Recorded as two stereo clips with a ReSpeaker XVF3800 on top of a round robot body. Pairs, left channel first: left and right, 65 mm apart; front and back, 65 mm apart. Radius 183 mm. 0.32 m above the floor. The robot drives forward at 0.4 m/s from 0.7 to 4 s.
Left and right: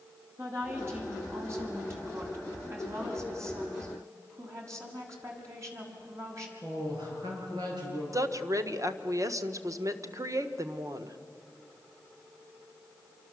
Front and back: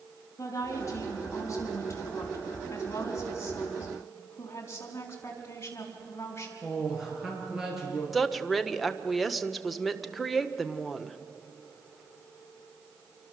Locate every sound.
0.4 s a woman speaking: 40° right, 6.5 m; by 6.5 s 50° right, 5.5 m
6.6 s a man speaking: 95° right, 8.5 m
8.1 s a woman speaking: 90° right, 1.6 m